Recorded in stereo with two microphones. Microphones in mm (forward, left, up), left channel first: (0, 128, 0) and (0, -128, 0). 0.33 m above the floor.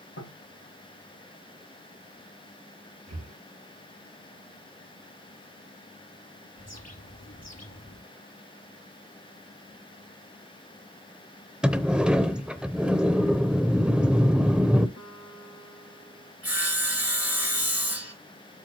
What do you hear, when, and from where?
0.2 s knocking: 60° left (ahead or behind), 6 m
3.1 s breathing: 80° right, 3.5 m
6.6 s a bird: 80° left, 4.5 m
11.6 s a sliding door: 5° right (ahead or behind), 0.8 m
15.0 s a guitar: 75° left (ahead or behind), 7 m
16.4 s sawing: 60° right (ahead or behind), 3.5 m